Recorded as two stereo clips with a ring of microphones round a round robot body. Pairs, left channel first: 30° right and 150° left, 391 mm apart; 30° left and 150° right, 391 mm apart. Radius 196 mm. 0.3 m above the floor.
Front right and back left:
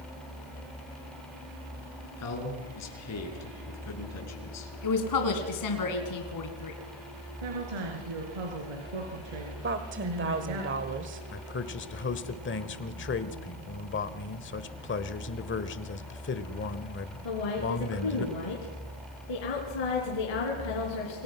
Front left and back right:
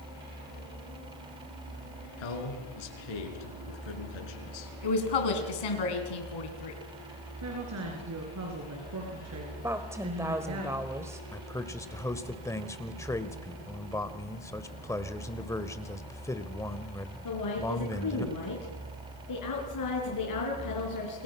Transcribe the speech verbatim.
L is paved with good intentions. It was published December eighteen forty-three. Several times we were puzzled by corporate trade. About ten thousand dollars. I purchased a host of things from the tradespeople and bought me such pleasures and diversions as befitted one who had long limbs. The white is a clean white. The outsides of the outer petals are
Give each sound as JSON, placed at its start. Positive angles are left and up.
{"t": 2.2, "sound": "a man speaking", "azimuth_deg": 20, "distance_m": 5.0}
{"t": 4.8, "sound": "a woman speaking", "azimuth_deg": 10, "distance_m": 3.0}
{"t": 7.4, "sound": "a woman speaking", "azimuth_deg": 160, "distance_m": 4.0}
{"t": 9.6, "sound": "a woman speaking", "azimuth_deg": 135, "distance_m": 1.2}
{"t": 11.3, "sound": "a man speaking", "azimuth_deg": -45, "distance_m": 1.2}
{"t": 17.2, "sound": "a woman speaking", "azimuth_deg": -10, "distance_m": 4.5}